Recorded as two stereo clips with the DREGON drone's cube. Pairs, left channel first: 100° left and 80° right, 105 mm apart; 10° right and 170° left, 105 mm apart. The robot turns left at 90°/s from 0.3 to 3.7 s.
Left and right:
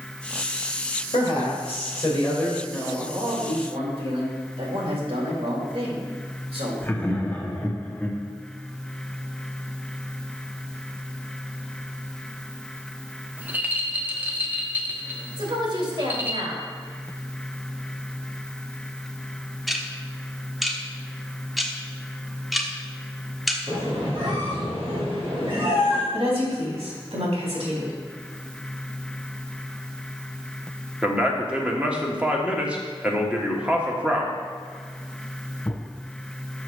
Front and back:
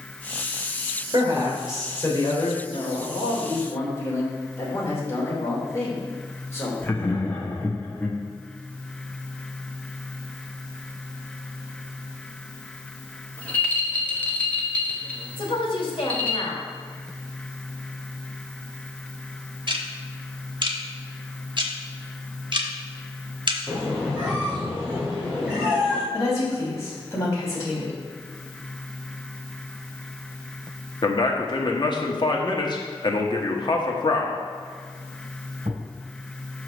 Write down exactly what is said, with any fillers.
Perhaps, said the other, no, all leaves one feeling that one has done a wrong thing. So... Suppose you stamp now. But as you please, the monk hesitated. Come back with him in less than five minutes, and I'll give you half a crown.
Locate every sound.
1.1 s a man speaking: 135° left, 3 m; by 2.6 s 5° left, 3 m
2.7 s a man speaking: 15° left, 3 m; by 6.7 s 75° right, 3 m
6.8 s laughter: 45° left, 1.1 m
13.4 s a rattle: 55° right, 1.2 m
15.4 s a woman speaking: 40° right, 2.5 m
19.7 s ticking: 165° right, 1.0 m
23.7 s a squeak: 110° right, 3.5 m
26.1 s a woman speaking: 75° right, 3.5 m
31.0 s a man speaking: 5° right, 1.3 m
35.6 s a thud: 165° left, 2 m